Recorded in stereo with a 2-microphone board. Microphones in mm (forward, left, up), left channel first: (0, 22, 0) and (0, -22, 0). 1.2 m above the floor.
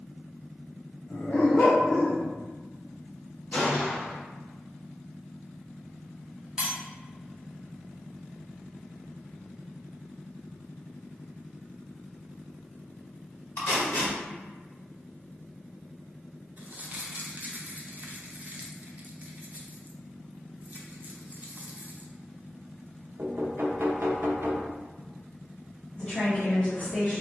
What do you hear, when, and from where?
1.1 s a dog barking: 50° left (ahead or behind), 1.5 m; by 2.3 s 20° left (ahead or behind), 1.4 m
3.5 s a gunshot: 25° left (ahead or behind), 1.0 m
6.6 s breaking glass: 20° right (ahead or behind), 1.7 m
13.6 s tape being pulled: 50° left (ahead or behind), 1.3 m
16.6 s crumpling: 40° right (ahead or behind), 0.7 m
23.2 s knocking: 50° right (ahead or behind), 0.7 m
26.0 s a woman speaking: 30° left (ahead or behind), 1.3 m